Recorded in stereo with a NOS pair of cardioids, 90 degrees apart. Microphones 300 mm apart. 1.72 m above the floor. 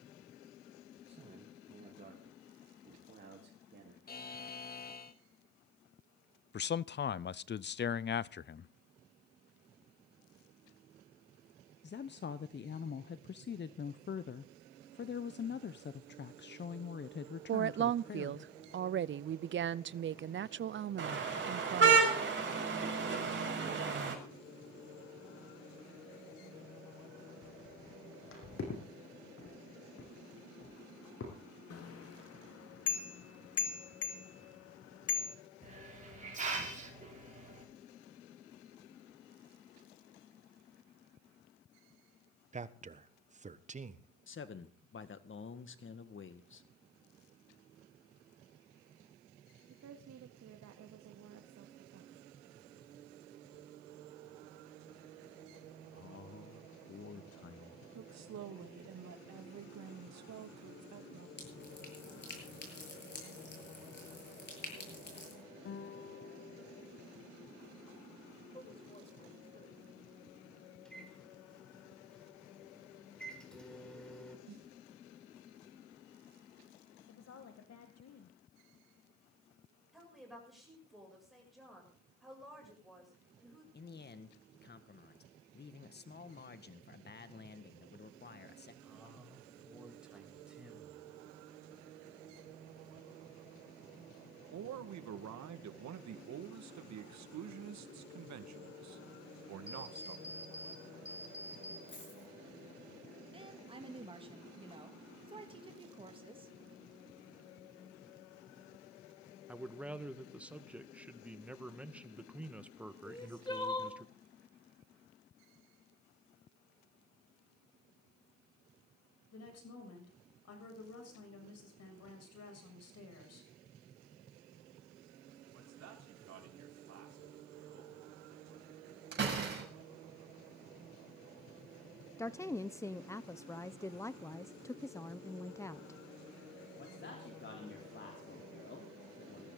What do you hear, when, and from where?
1.1 s a man speaking: 20° right, 2.5 m; by 4.0 s 35° right, 4 m
4.1 s a buzzer: 30° left, 1.2 m
6.5 s a man speaking: 35° left, 0.6 m
11.8 s a woman speaking: 35° left, 0.9 m
17.5 s a woman speaking: 40° right, 0.6 m
21.0 s a car horn: 40° right, 6 m
27.4 s footsteps: 50° left, 5.5 m
31.7 s a bicycle bell: 55° left, 2 m
35.6 s a hiss: 25° right, 5.5 m
42.5 s a man speaking: 25° right, 1.3 m
44.3 s a man speaking: 40° left, 1.9 m
49.7 s a woman speaking: 60° right, 2 m
55.9 s a man speaking: 50° left, 1.9 m
58.0 s a woman speaking: 60° right, 3 m
61.4 s dripping: 35° left, 8.5 m
65.7 s a guitar: 45° left, 0.9 m
68.5 s a woman speaking: 20° left, 8 m
70.8 s a microwave: 5° left, 4 m
74.5 s a snare drum: 70° right, 2.5 m
77.1 s a woman speaking: 60° left, 2 m
79.9 s a woman speaking: straight ahead, 7.5 m
83.7 s a man speaking: 35° left, 1.9 m
88.8 s a man speaking: 5° right, 7.5 m
94.5 s a man speaking: 65° right, 1.9 m
99.7 s an alarm clock: 35° right, 3 m
101.9 s a dropped coin: 40° left, 9 m
103.3 s a woman speaking: 20° right, 2 m
109.5 s a man speaking: 5° right, 1.6 m
113.0 s crying: 15° left, 3.5 m
119.3 s a woman speaking: 55° left, 7.5 m
125.5 s a man speaking: 55° right, 4 m
129.1 s a door slam: 35° right, 6.5 m
132.2 s a woman speaking: 10° left, 0.8 m
136.8 s a man speaking: 40° left, 3.5 m